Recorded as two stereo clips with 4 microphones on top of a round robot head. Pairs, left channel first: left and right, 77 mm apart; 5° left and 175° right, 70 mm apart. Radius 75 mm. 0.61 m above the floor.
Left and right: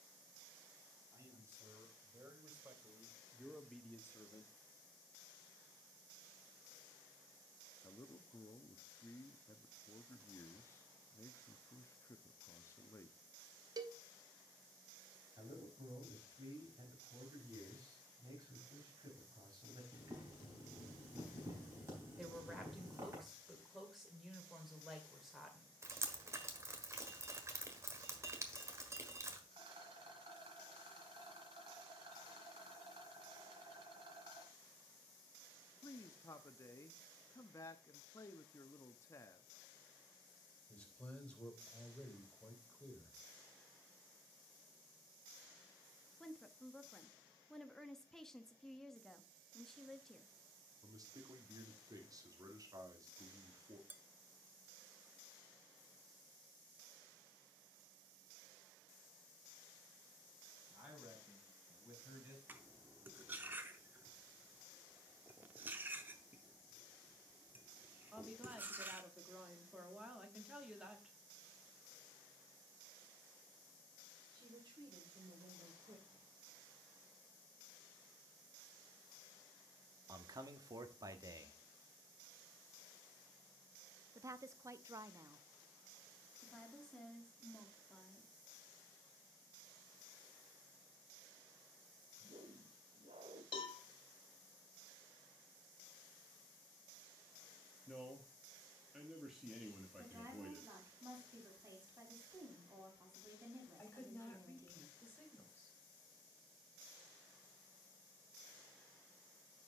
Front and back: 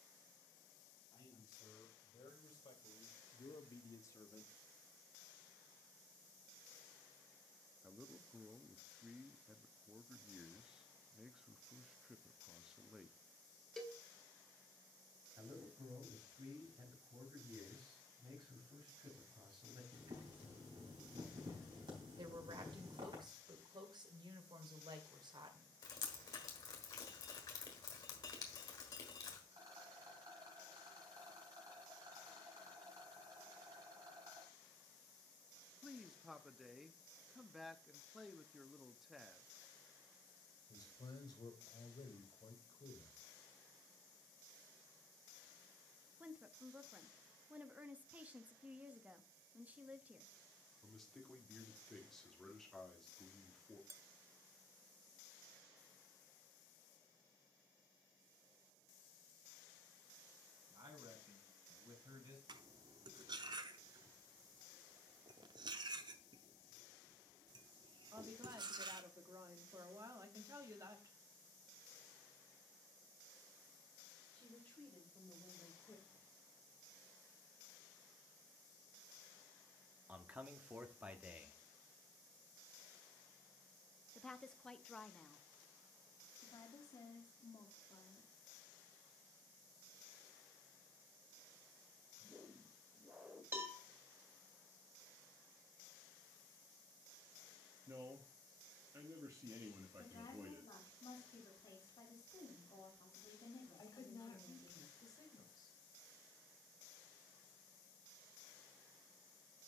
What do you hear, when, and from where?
1.1 s a man speaking: 35° right, 4 m; by 4.5 s 70° left, 1.1 m
7.8 s a man speaking: 110° left, 0.7 m
13.8 s a cowbell: 80° right, 0.9 m
15.4 s a man speaking: 140° right, 3.5 m
19.9 s boiling: 155° right, 3.5 m
22.2 s a woman speaking: straight behind, 2 m
25.8 s dripping: 40° right, 1.5 m
29.5 s a rattle: 125° right, 2 m
35.8 s a man speaking: 100° left, 0.7 m
40.7 s a man speaking: 15° left, 3 m
46.2 s a woman speaking: 165° left, 0.8 m
50.8 s a man speaking: 80° right, 1.8 m
53.9 s dishes clattering: 145° right, 0.7 m
60.7 s a man speaking: 165° right, 4.5 m
62.5 s cutlery clinking: 160° right, 0.6 m
68.1 s a woman speaking: 165° right, 1.5 m
74.3 s a woman speaking: 60° right, 2.5 m
80.1 s a man speaking: 110° right, 1.1 m
84.2 s a woman speaking: 75° right, 0.7 m
86.4 s a woman speaking: 10° left, 1.4 m
92.2 s a whoosh: 100° right, 1.5 m
93.5 s a cowbell: 125° left, 1.5 m
97.9 s a man speaking: 175° right, 1.3 m
100.0 s a woman speaking: 30° right, 5.5 m
103.8 s a woman speaking: 30° left, 2.5 m